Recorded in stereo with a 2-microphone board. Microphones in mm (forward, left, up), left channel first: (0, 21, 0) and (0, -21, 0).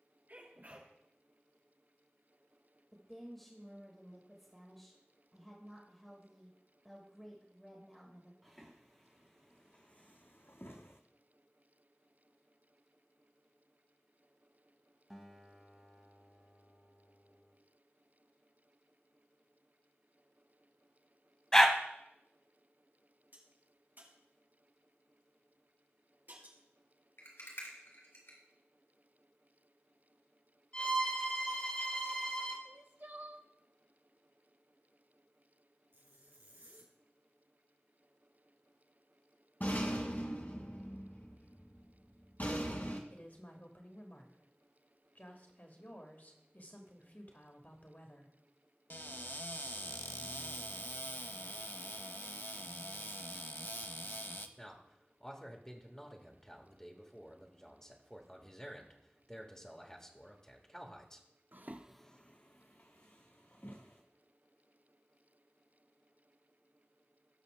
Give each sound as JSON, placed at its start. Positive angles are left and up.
{"t": 0.3, "sound": "a sneeze", "side_deg": -55, "distance_m": 6.0}
{"t": 2.9, "sound": "a woman speaking", "side_deg": 10, "distance_m": 1.7}
{"t": 8.4, "sound": "footsteps", "side_deg": 5, "distance_m": 3.5}
{"t": 15.1, "sound": "a guitar", "side_deg": 10, "distance_m": 1.8}
{"t": 21.5, "sound": "a dog barking", "side_deg": 15, "distance_m": 1.1}
{"t": 23.3, "sound": "a crack", "side_deg": -50, "distance_m": 4.5}
{"t": 27.2, "sound": "a rattle", "side_deg": 80, "distance_m": 3.5}
{"t": 30.7, "sound": "a violin", "side_deg": 35, "distance_m": 2.0}
{"t": 32.6, "sound": "crying", "side_deg": -60, "distance_m": 1.1}
{"t": 35.9, "sound": "a zipper", "side_deg": -80, "distance_m": 2.5}
{"t": 39.6, "sound": "a rattle", "side_deg": 50, "distance_m": 1.5}
{"t": 43.1, "sound": "a woman speaking", "side_deg": 45, "distance_m": 1.3}
{"t": 48.9, "sound": "a cupboard door", "side_deg": 60, "distance_m": 0.6}
{"t": 54.6, "sound": "a man speaking", "side_deg": 15, "distance_m": 1.2}
{"t": 61.5, "sound": "footsteps", "side_deg": -60, "distance_m": 0.7}